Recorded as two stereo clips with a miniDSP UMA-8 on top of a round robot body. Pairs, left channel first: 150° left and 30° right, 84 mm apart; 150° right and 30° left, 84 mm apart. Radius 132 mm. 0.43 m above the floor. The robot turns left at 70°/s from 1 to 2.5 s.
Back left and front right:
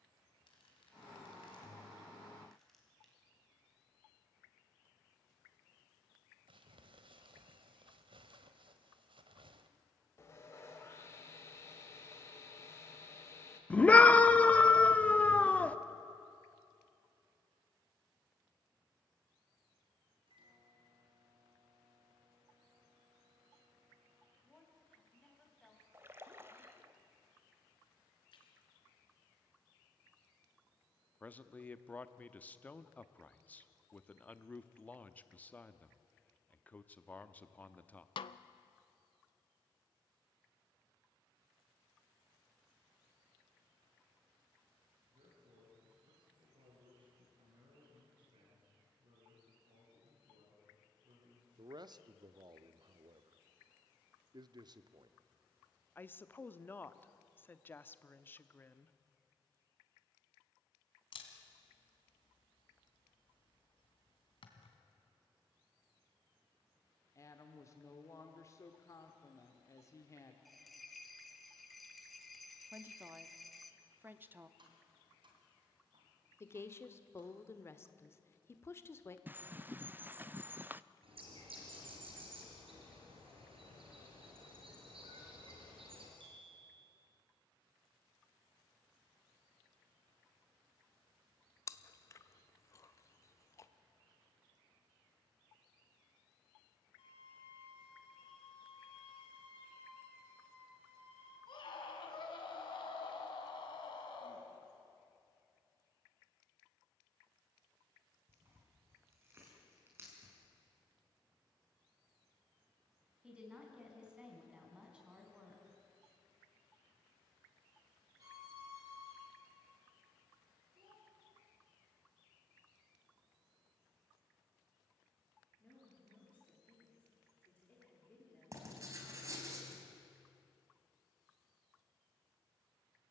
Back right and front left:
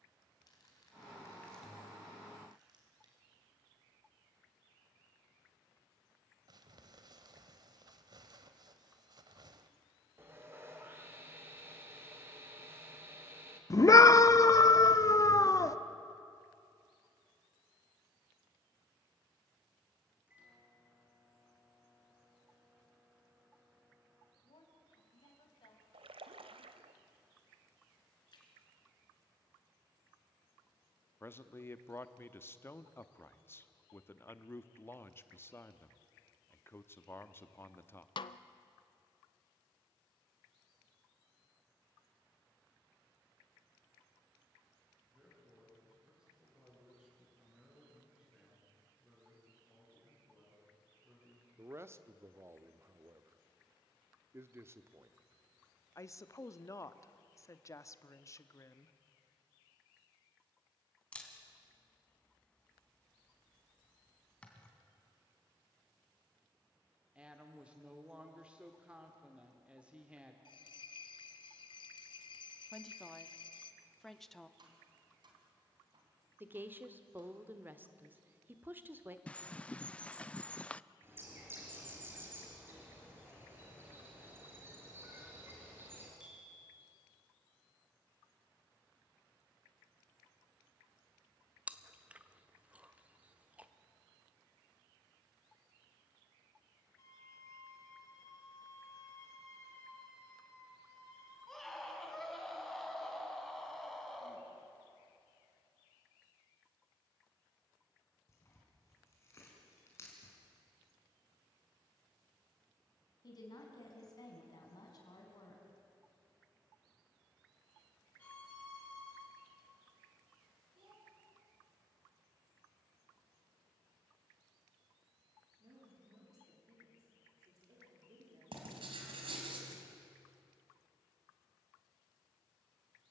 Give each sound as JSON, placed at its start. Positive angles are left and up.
{"t": 0.5, "sound": "crumpling", "azimuth_deg": 170, "distance_m": 4.5}
{"t": 6.5, "sound": "crumpling", "azimuth_deg": -10, "distance_m": 1.1}
{"t": 10.2, "sound": "sawing", "azimuth_deg": 90, "distance_m": 2.5}
{"t": 13.7, "sound": "a scream", "azimuth_deg": -145, "distance_m": 1.0}
{"t": 20.3, "sound": "a microwave", "azimuth_deg": -45, "distance_m": 5.0}
{"t": 24.4, "sound": "a woman speaking", "azimuth_deg": -130, "distance_m": 4.0}
{"t": 25.9, "sound": "a splash", "azimuth_deg": 35, "distance_m": 1.0}
{"t": 28.3, "sound": "a splash", "azimuth_deg": 175, "distance_m": 2.5}
{"t": 31.2, "sound": "a man speaking", "azimuth_deg": -160, "distance_m": 1.1}
{"t": 38.2, "sound": "a snare drum", "azimuth_deg": 180, "distance_m": 0.5}
{"t": 45.1, "sound": "a man speaking", "azimuth_deg": -50, "distance_m": 8.0}
{"t": 51.6, "sound": "a man speaking", "azimuth_deg": -25, "distance_m": 1.1}
{"t": 56.0, "sound": "a woman speaking", "azimuth_deg": -160, "distance_m": 1.0}
{"t": 61.1, "sound": "a camera shutter", "azimuth_deg": 130, "distance_m": 2.5}
{"t": 67.2, "sound": "a woman speaking", "azimuth_deg": 105, "distance_m": 1.6}
{"t": 70.5, "sound": "a bell", "azimuth_deg": -120, "distance_m": 0.9}
{"t": 72.7, "sound": "a woman speaking", "azimuth_deg": -70, "distance_m": 1.1}
{"t": 74.6, "sound": "tapping", "azimuth_deg": 0, "distance_m": 3.5}
{"t": 76.4, "sound": "a woman speaking", "azimuth_deg": 95, "distance_m": 1.5}
{"t": 79.3, "sound": "a bird", "azimuth_deg": -85, "distance_m": 0.6}
{"t": 81.0, "sound": "a bird", "azimuth_deg": -35, "distance_m": 4.0}
{"t": 86.2, "sound": "a bicycle bell", "azimuth_deg": -50, "distance_m": 7.0}
{"t": 91.7, "sound": "chewing", "azimuth_deg": 100, "distance_m": 1.0}
{"t": 97.0, "sound": "a flute", "azimuth_deg": 155, "distance_m": 5.5}
{"t": 101.5, "sound": "a scream", "azimuth_deg": 125, "distance_m": 4.5}
{"t": 108.3, "sound": "tearing paper", "azimuth_deg": -95, "distance_m": 5.0}
{"t": 113.2, "sound": "a woman speaking", "azimuth_deg": -110, "distance_m": 4.5}
{"t": 118.2, "sound": "a violin", "azimuth_deg": -80, "distance_m": 9.0}
{"t": 120.8, "sound": "a child speaking", "azimuth_deg": 0, "distance_m": 4.5}
{"t": 125.6, "sound": "a woman speaking", "azimuth_deg": 75, "distance_m": 9.5}
{"t": 128.5, "sound": "writing", "azimuth_deg": 25, "distance_m": 3.5}